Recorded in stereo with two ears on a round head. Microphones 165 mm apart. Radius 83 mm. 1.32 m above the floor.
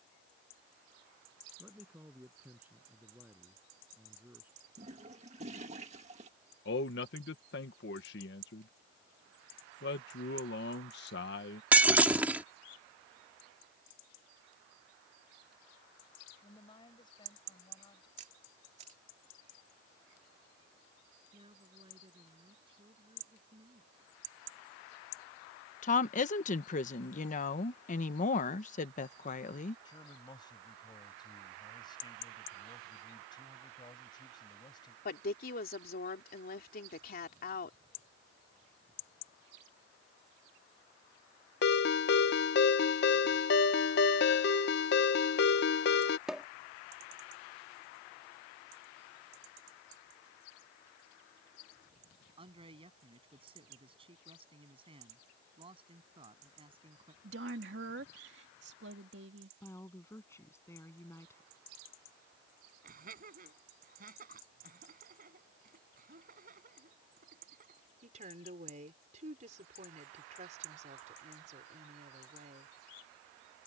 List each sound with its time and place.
1.6 s a man speaking: 10° right (ahead or behind)
4.8 s a toilet flushing: 35° right (ahead or behind)
6.7 s a man speaking: 60° left (ahead or behind)
11.7 s breaking glass: 10° right (ahead or behind)
16.4 s a woman speaking: 25° left (ahead or behind)
18.2 s a camera shutter: 35° right (ahead or behind)
21.3 s a woman speaking: 30° right (ahead or behind)
25.8 s a woman speaking: 45° left (ahead or behind)
29.9 s a man speaking: 25° left (ahead or behind)
35.0 s a woman speaking: 55° left (ahead or behind)
41.6 s a ringtone: 60° left (ahead or behind)
46.3 s a pop: 5° right (ahead or behind)
52.4 s a man speaking: 30° right (ahead or behind)
57.2 s a woman speaking: 65° right (ahead or behind)
59.6 s a woman speaking: 15° left (ahead or behind)
62.8 s laughter: 50° right (ahead or behind)
68.0 s a woman speaking: 40° right (ahead or behind)